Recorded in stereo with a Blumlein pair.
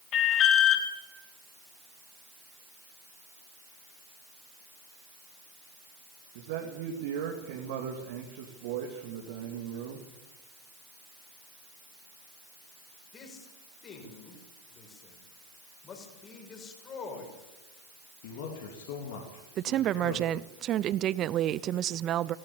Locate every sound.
0.1 s an alarm: 30° left, 2.5 m
6.3 s a man speaking: 50° right, 2.5 m
13.1 s a man speaking: 30° left, 6 m
18.2 s a man speaking: 50° left, 3.5 m
19.6 s a woman speaking: 30° right, 0.6 m